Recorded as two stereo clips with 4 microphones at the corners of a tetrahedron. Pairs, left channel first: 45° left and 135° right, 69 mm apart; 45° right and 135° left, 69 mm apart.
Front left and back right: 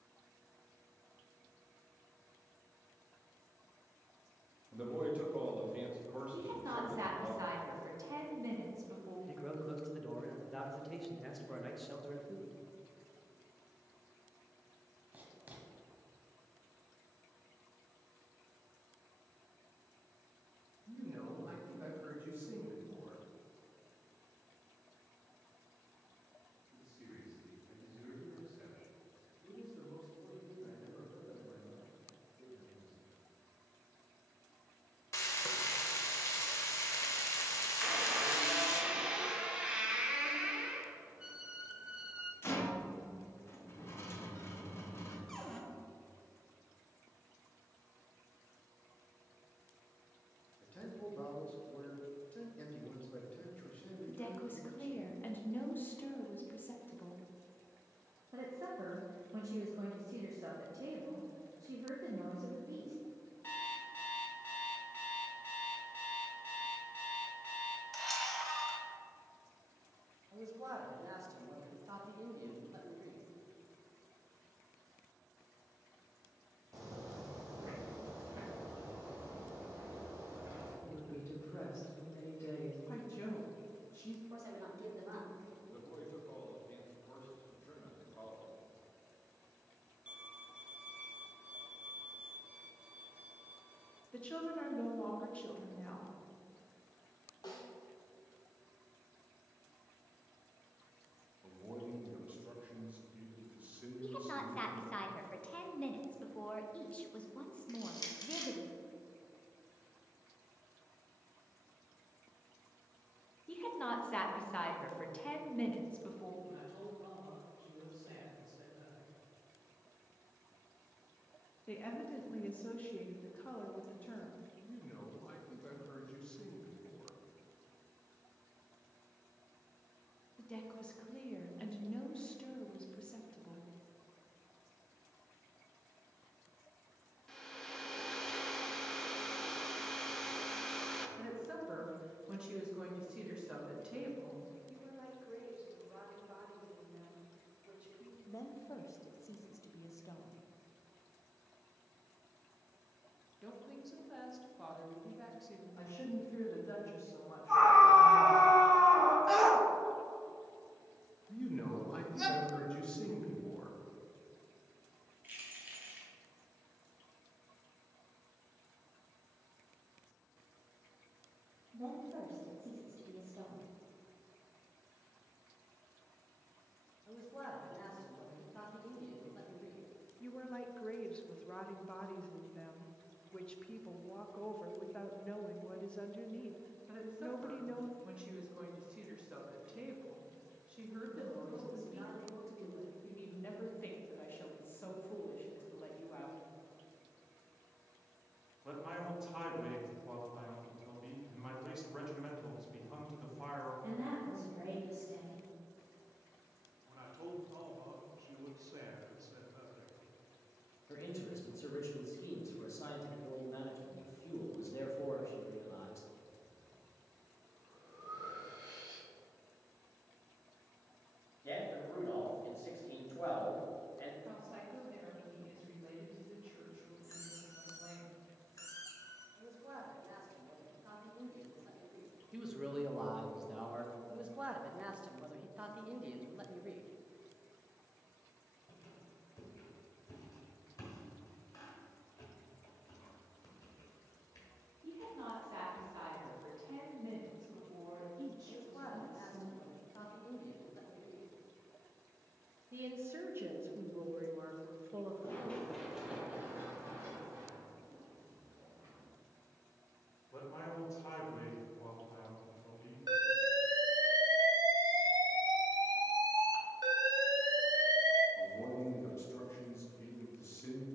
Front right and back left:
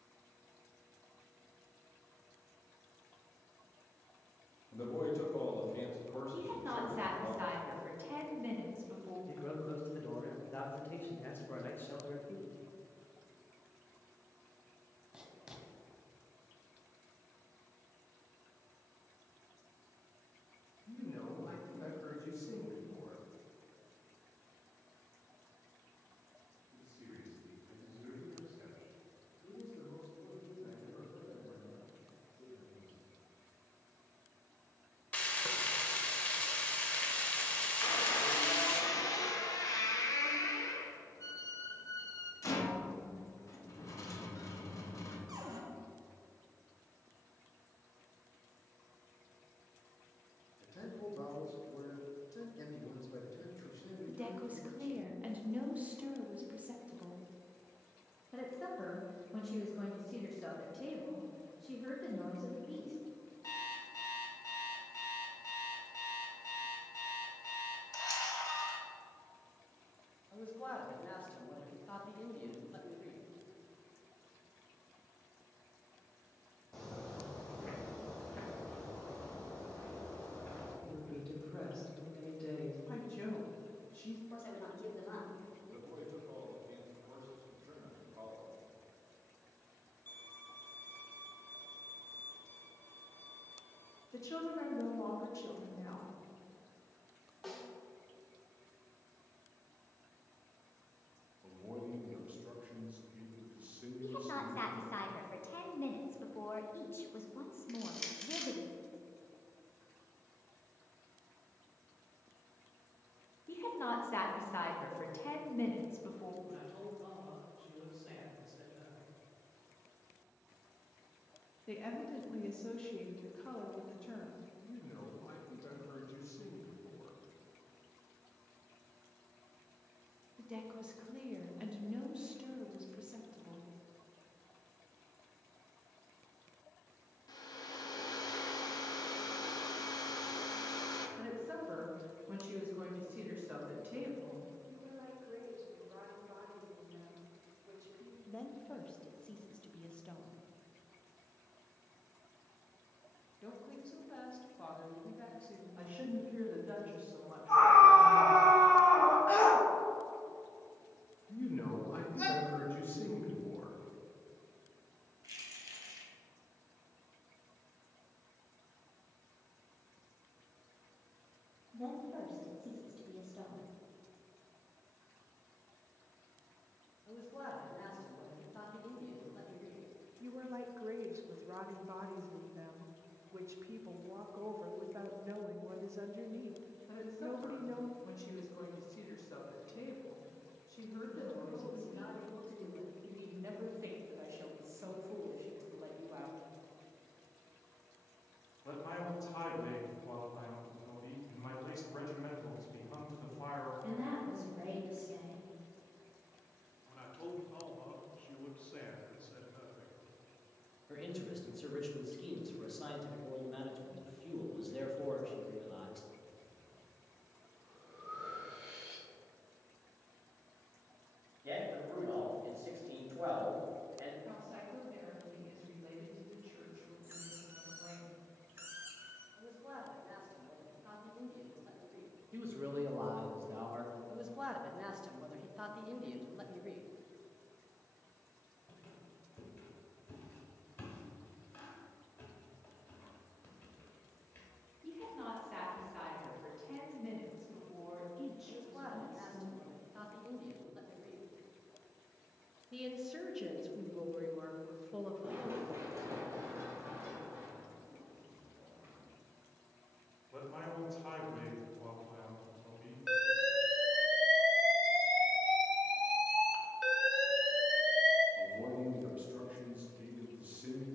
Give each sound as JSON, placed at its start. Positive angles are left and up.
{"t": 4.7, "sound": "a man speaking", "azimuth_deg": -70, "distance_m": 1.2}
{"t": 6.3, "sound": "a woman speaking", "azimuth_deg": -170, "distance_m": 1.2}
{"t": 9.3, "sound": "a man speaking", "azimuth_deg": -45, "distance_m": 0.7}
{"t": 15.1, "sound": "writing", "azimuth_deg": -160, "distance_m": 0.8}
{"t": 20.9, "sound": "a man speaking", "azimuth_deg": -80, "distance_m": 1.8}
{"t": 26.7, "sound": "a man speaking", "azimuth_deg": 155, "distance_m": 2.0}
{"t": 29.4, "sound": "a man speaking", "azimuth_deg": -55, "distance_m": 1.4}
{"t": 35.1, "sound": "frying", "azimuth_deg": 15, "distance_m": 0.8}
{"t": 37.8, "sound": "a squeak", "azimuth_deg": -65, "distance_m": 0.7}
{"t": 42.4, "sound": "a rattle", "azimuth_deg": -5, "distance_m": 0.7}
{"t": 45.3, "sound": "a cupboard door", "azimuth_deg": 125, "distance_m": 0.8}
{"t": 50.6, "sound": "a man speaking", "azimuth_deg": -25, "distance_m": 1.0}
{"t": 54.1, "sound": "a woman speaking", "azimuth_deg": 85, "distance_m": 0.8}
{"t": 58.3, "sound": "a woman speaking", "azimuth_deg": -135, "distance_m": 0.7}
{"t": 63.4, "sound": "an alarm clock", "azimuth_deg": -15, "distance_m": 1.8}
{"t": 67.9, "sound": "a camera shutter", "azimuth_deg": -45, "distance_m": 1.0}
{"t": 70.3, "sound": "a man speaking", "azimuth_deg": -105, "distance_m": 1.0}
{"t": 76.7, "sound": "footsteps", "azimuth_deg": -125, "distance_m": 1.8}
{"t": 80.8, "sound": "a woman speaking", "azimuth_deg": 20, "distance_m": 1.1}
{"t": 82.9, "sound": "a woman speaking", "azimuth_deg": 0, "distance_m": 1.0}
{"t": 84.3, "sound": "a woman speaking", "azimuth_deg": -100, "distance_m": 1.4}
{"t": 85.7, "sound": "a man speaking", "azimuth_deg": 100, "distance_m": 1.3}
{"t": 90.1, "sound": "a violin", "azimuth_deg": -75, "distance_m": 0.7}
{"t": 94.1, "sound": "a woman speaking", "azimuth_deg": -25, "distance_m": 1.0}
{"t": 97.4, "sound": "a snare drum", "azimuth_deg": 40, "distance_m": 1.2}
{"t": 101.4, "sound": "a man speaking", "azimuth_deg": 175, "distance_m": 0.9}
{"t": 104.0, "sound": "a woman speaking", "azimuth_deg": -20, "distance_m": 0.5}
{"t": 107.7, "sound": "crushing", "azimuth_deg": 35, "distance_m": 1.0}
{"t": 113.5, "sound": "a woman speaking", "azimuth_deg": -20, "distance_m": 0.7}
{"t": 116.4, "sound": "a man speaking", "azimuth_deg": -140, "distance_m": 2.0}
{"t": 121.7, "sound": "a woman speaking", "azimuth_deg": 10, "distance_m": 0.5}
{"t": 124.6, "sound": "a man speaking", "azimuth_deg": -30, "distance_m": 1.0}
{"t": 130.4, "sound": "a woman speaking", "azimuth_deg": 90, "distance_m": 0.7}
{"t": 137.3, "sound": "a hair dryer", "azimuth_deg": -40, "distance_m": 0.5}
{"t": 141.2, "sound": "a woman speaking", "azimuth_deg": 160, "distance_m": 1.0}
{"t": 144.7, "sound": "a woman speaking", "azimuth_deg": 155, "distance_m": 1.6}
{"t": 148.3, "sound": "a woman speaking", "azimuth_deg": 25, "distance_m": 0.6}
{"t": 153.4, "sound": "a woman speaking", "azimuth_deg": -45, "distance_m": 0.8}
{"t": 155.8, "sound": "a woman speaking", "azimuth_deg": 75, "distance_m": 1.2}
{"t": 157.5, "sound": "a scream", "azimuth_deg": -60, "distance_m": 1.6}
{"t": 159.3, "sound": "a shout", "azimuth_deg": -50, "distance_m": 0.9}
{"t": 161.3, "sound": "a man speaking", "azimuth_deg": -20, "distance_m": 1.0}
{"t": 165.2, "sound": "keys jangling", "azimuth_deg": 160, "distance_m": 1.1}
{"t": 171.7, "sound": "a woman speaking", "azimuth_deg": -150, "distance_m": 1.1}
{"t": 177.1, "sound": "a man speaking", "azimuth_deg": -25, "distance_m": 0.8}
{"t": 180.2, "sound": "a woman speaking", "azimuth_deg": 115, "distance_m": 0.6}
{"t": 186.9, "sound": "a woman speaking", "azimuth_deg": -65, "distance_m": 1.0}
{"t": 191.1, "sound": "a woman speaking", "azimuth_deg": -105, "distance_m": 1.6}
{"t": 193.0, "sound": "a woman speaking", "azimuth_deg": 100, "distance_m": 1.1}
{"t": 198.6, "sound": "a man speaking", "azimuth_deg": -55, "distance_m": 1.4}
{"t": 203.8, "sound": "a woman speaking", "azimuth_deg": -175, "distance_m": 1.1}
{"t": 206.8, "sound": "a man speaking", "azimuth_deg": -110, "distance_m": 1.0}
{"t": 210.9, "sound": "a man speaking", "azimuth_deg": 40, "distance_m": 1.2}
{"t": 216.2, "sound": "breathing", "azimuth_deg": -150, "distance_m": 1.8}
{"t": 221.4, "sound": "a man speaking", "azimuth_deg": 95, "distance_m": 1.9}
{"t": 224.2, "sound": "a woman speaking", "azimuth_deg": 170, "distance_m": 1.4}
{"t": 227.0, "sound": "a squeak", "azimuth_deg": 80, "distance_m": 1.0}
{"t": 229.4, "sound": "a man speaking", "azimuth_deg": -170, "distance_m": 1.3}
{"t": 232.3, "sound": "a man speaking", "azimuth_deg": 145, "distance_m": 0.8}
{"t": 234.1, "sound": "a man speaking", "azimuth_deg": -170, "distance_m": 0.5}
{"t": 238.7, "sound": "a squeak", "azimuth_deg": 10, "distance_m": 1.6}
{"t": 244.8, "sound": "a woman speaking", "azimuth_deg": -140, "distance_m": 1.5}
{"t": 248.5, "sound": "a man speaking", "azimuth_deg": 60, "distance_m": 1.1}
{"t": 252.7, "sound": "a woman speaking", "azimuth_deg": -145, "distance_m": 0.7}
{"t": 255.2, "sound": "running footsteps", "azimuth_deg": 85, "distance_m": 1.1}
{"t": 260.3, "sound": "a man speaking", "azimuth_deg": 40, "distance_m": 1.5}
{"t": 263.1, "sound": "an alarm", "azimuth_deg": -140, "distance_m": 0.9}
{"t": 268.4, "sound": "a man speaking", "azimuth_deg": 75, "distance_m": 1.4}